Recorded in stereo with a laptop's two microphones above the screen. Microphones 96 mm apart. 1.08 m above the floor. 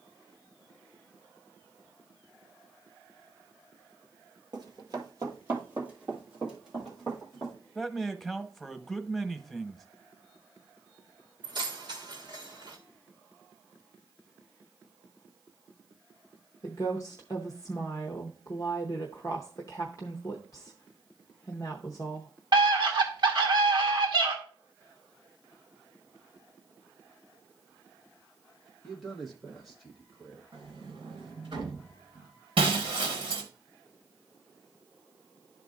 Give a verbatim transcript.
That may account for a good many things. The ghost of a smile glided across the captain's lips, and that was all. You've done his best, he declared.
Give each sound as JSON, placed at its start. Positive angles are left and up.
{"t": 4.5, "sound": "running footsteps", "side_deg": -45, "distance_m": 1.5}
{"t": 7.8, "sound": "a man speaking", "side_deg": 0, "distance_m": 1.0}
{"t": 11.4, "sound": "keys jangling", "side_deg": -50, "distance_m": 1.4}
{"t": 16.6, "sound": "a woman speaking", "side_deg": 35, "distance_m": 0.8}
{"t": 22.5, "sound": "a scream", "side_deg": -45, "distance_m": 1.3}
{"t": 28.8, "sound": "a man speaking", "side_deg": 0, "distance_m": 1.1}
{"t": 30.5, "sound": "a sliding door", "side_deg": -50, "distance_m": 3.0}
{"t": 32.6, "sound": "breaking glass", "side_deg": -65, "distance_m": 1.7}